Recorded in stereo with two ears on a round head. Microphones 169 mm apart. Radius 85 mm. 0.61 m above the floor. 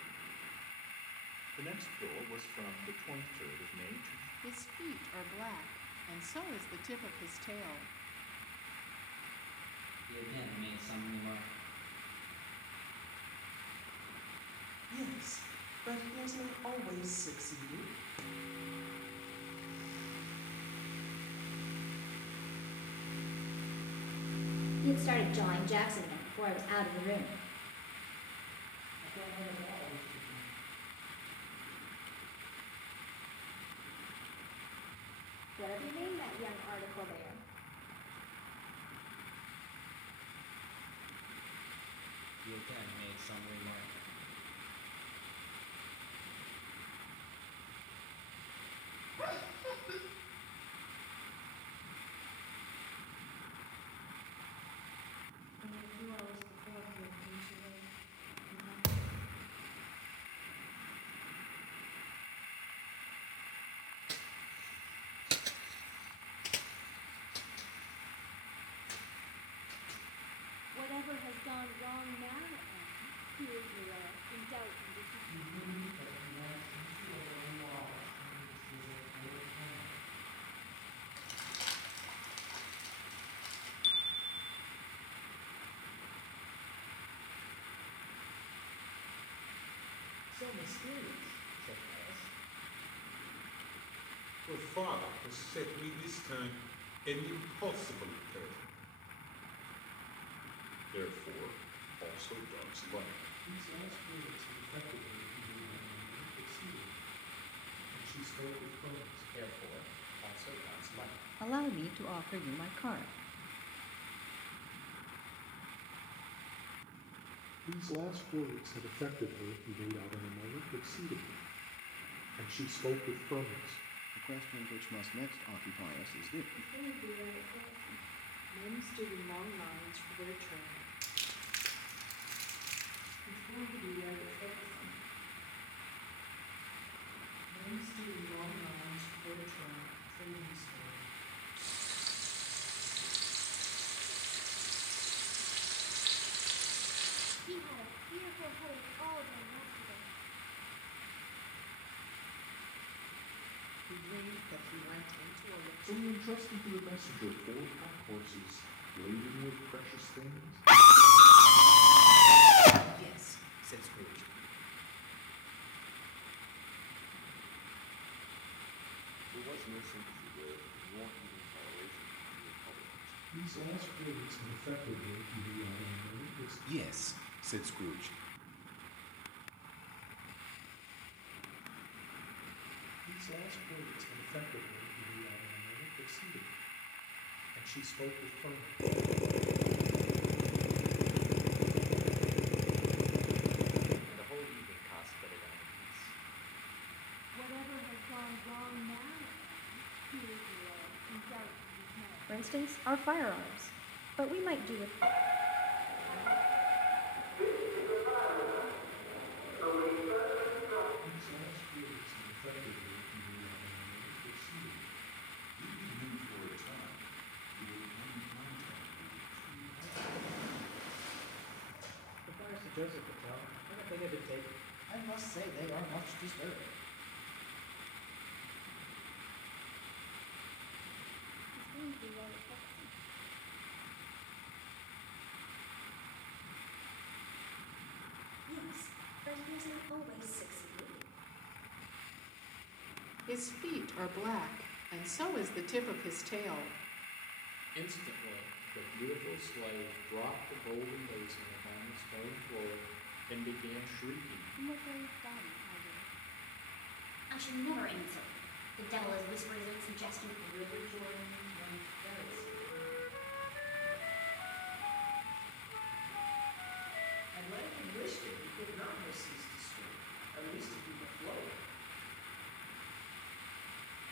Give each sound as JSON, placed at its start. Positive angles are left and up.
{"t": 1.6, "sound": "a man speaking", "side_deg": -5, "distance_m": 1.9}
{"t": 4.4, "sound": "a woman speaking", "side_deg": 0, "distance_m": 0.9}
{"t": 10.1, "sound": "a man speaking", "side_deg": -65, "distance_m": 6.0}
{"t": 14.9, "sound": "a woman speaking", "side_deg": -20, "distance_m": 3.0}
{"t": 18.2, "sound": "a microwave", "side_deg": -15, "distance_m": 1.4}
{"t": 24.8, "sound": "a woman speaking", "side_deg": 45, "distance_m": 1.4}
{"t": 29.0, "sound": "a man speaking", "side_deg": -5, "distance_m": 7.0}
{"t": 35.6, "sound": "a woman speaking", "side_deg": 15, "distance_m": 1.5}
{"t": 42.4, "sound": "a man speaking", "side_deg": -65, "distance_m": 1.8}
{"t": 49.2, "sound": "laughter", "side_deg": 5, "distance_m": 3.5}
{"t": 55.6, "sound": "a woman speaking", "side_deg": 0, "distance_m": 3.5}
{"t": 58.8, "sound": "a thud", "side_deg": -65, "distance_m": 0.6}
{"t": 64.1, "sound": "footsteps", "side_deg": -70, "distance_m": 1.5}
{"t": 70.7, "sound": "a woman speaking", "side_deg": -35, "distance_m": 1.1}
{"t": 75.3, "sound": "a woman speaking", "side_deg": -35, "distance_m": 8.5}
{"t": 81.2, "sound": "crumpling", "side_deg": 30, "distance_m": 2.5}
{"t": 83.8, "sound": "a chime", "side_deg": 75, "distance_m": 0.9}
{"t": 90.3, "sound": "a man speaking", "side_deg": -40, "distance_m": 2.5}
{"t": 94.5, "sound": "a man speaking", "side_deg": 5, "distance_m": 2.0}
{"t": 100.9, "sound": "a man speaking", "side_deg": 30, "distance_m": 2.0}
{"t": 103.4, "sound": "a man speaking", "side_deg": -70, "distance_m": 3.5}
{"t": 109.3, "sound": "a man speaking", "side_deg": 20, "distance_m": 4.5}
{"t": 111.4, "sound": "a woman speaking", "side_deg": 10, "distance_m": 0.8}
{"t": 117.7, "sound": "a man speaking", "side_deg": -10, "distance_m": 1.3}
{"t": 124.2, "sound": "a man speaking", "side_deg": 25, "distance_m": 0.8}
{"t": 126.5, "sound": "a woman speaking", "side_deg": -70, "distance_m": 2.5}
{"t": 128.5, "sound": "a woman speaking", "side_deg": 10, "distance_m": 1.8}
{"t": 131.0, "sound": "crumpling", "side_deg": -55, "distance_m": 1.6}
{"t": 133.3, "sound": "a woman speaking", "side_deg": 15, "distance_m": 8.5}
{"t": 137.5, "sound": "a woman speaking", "side_deg": 15, "distance_m": 7.0}
{"t": 141.6, "sound": "frying", "side_deg": -65, "distance_m": 1.7}
{"t": 147.4, "sound": "a woman speaking", "side_deg": -35, "distance_m": 1.3}
{"t": 153.9, "sound": "a woman speaking", "side_deg": -70, "distance_m": 1.9}
{"t": 155.8, "sound": "a man speaking", "side_deg": -10, "distance_m": 2.0}
{"t": 160.7, "sound": "a scream", "side_deg": 40, "distance_m": 0.7}
{"t": 162.9, "sound": "a man speaking", "side_deg": 60, "distance_m": 2.0}
{"t": 169.3, "sound": "a man speaking", "side_deg": -40, "distance_m": 1.3}
{"t": 173.3, "sound": "a man speaking", "side_deg": -70, "distance_m": 5.0}
{"t": 176.7, "sound": "a man speaking", "side_deg": -40, "distance_m": 1.0}
{"t": 183.1, "sound": "a man speaking", "side_deg": 70, "distance_m": 2.5}
{"t": 188.8, "sound": "a drill", "side_deg": 35, "distance_m": 0.5}
{"t": 194.1, "sound": "a man speaking", "side_deg": 5, "distance_m": 2.0}
{"t": 197.3, "sound": "a woman speaking", "side_deg": -20, "distance_m": 1.6}
{"t": 202.3, "sound": "a woman speaking", "side_deg": -10, "distance_m": 0.8}
{"t": 205.0, "sound": "a fire alarm", "side_deg": -75, "distance_m": 5.0}
{"t": 211.0, "sound": "a man speaking", "side_deg": -65, "distance_m": 3.5}
{"t": 215.6, "sound": "a man speaking", "side_deg": 45, "distance_m": 4.0}
{"t": 219.8, "sound": "a splash", "side_deg": 25, "distance_m": 6.5}
{"t": 222.3, "sound": "a man speaking", "side_deg": -55, "distance_m": 1.5}
{"t": 224.9, "sound": "a man speaking", "side_deg": 45, "distance_m": 4.0}
{"t": 231.6, "sound": "a woman speaking", "side_deg": -30, "distance_m": 1.1}
{"t": 238.5, "sound": "a woman speaking", "side_deg": -70, "distance_m": 7.5}
{"t": 243.3, "sound": "a woman speaking", "side_deg": 0, "distance_m": 1.8}
{"t": 247.8, "sound": "a man speaking", "side_deg": 50, "distance_m": 1.8}
{"t": 254.6, "sound": "a woman speaking", "side_deg": -5, "distance_m": 1.1}
{"t": 257.3, "sound": "a woman speaking", "side_deg": 70, "distance_m": 3.5}
{"t": 260.4, "sound": "a woman speaking", "side_deg": -10, "distance_m": 8.0}
{"t": 262.3, "sound": "a flute", "side_deg": 80, "distance_m": 0.6}
{"t": 267.3, "sound": "a woman speaking", "side_deg": 0, "distance_m": 8.0}